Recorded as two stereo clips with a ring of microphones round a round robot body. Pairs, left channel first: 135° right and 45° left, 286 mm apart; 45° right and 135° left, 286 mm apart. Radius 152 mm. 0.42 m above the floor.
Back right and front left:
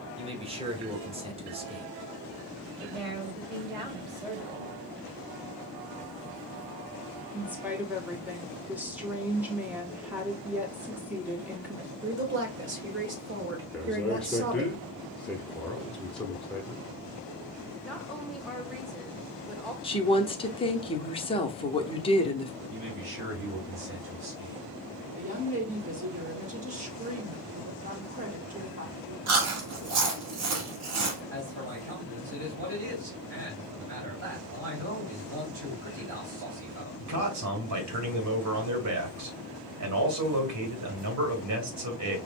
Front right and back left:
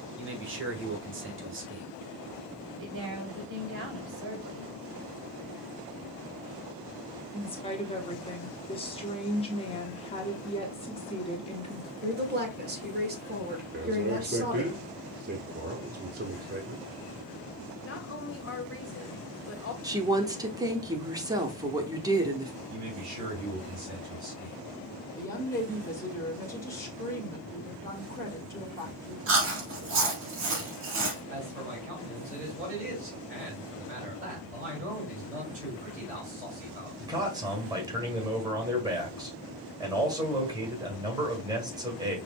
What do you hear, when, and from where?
0.2 s a man speaking: 110° left, 1.2 m
2.8 s a woman speaking: 95° left, 2.5 m
7.3 s a woman speaking: 30° right, 1.2 m
12.0 s a woman speaking: 85° left, 2.0 m
13.7 s a man speaking: 140° left, 0.8 m
17.8 s a woman speaking: 50° right, 1.3 m
19.8 s a woman speaking: 170° right, 0.7 m
22.7 s a man speaking: 105° left, 2.5 m
25.2 s a woman speaking: 25° left, 1.4 m
29.3 s chewing: 85° left, 1.1 m
31.3 s a man speaking: 75° left, 2.5 m
37.0 s a man speaking: 60° left, 1.5 m